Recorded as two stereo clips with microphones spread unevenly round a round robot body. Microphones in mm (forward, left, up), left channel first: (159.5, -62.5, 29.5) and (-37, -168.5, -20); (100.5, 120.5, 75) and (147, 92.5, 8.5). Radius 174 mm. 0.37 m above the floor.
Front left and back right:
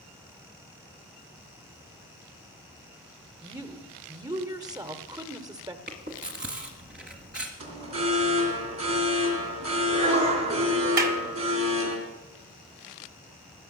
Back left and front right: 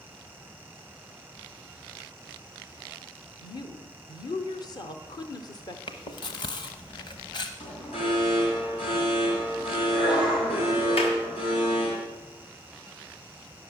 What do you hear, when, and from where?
3.4 s a woman speaking: 125° right, 0.9 m
5.9 s chewing: 145° left, 0.8 m
7.6 s an alarm: straight behind, 2.5 m
11.0 s a clap: 165° right, 1.0 m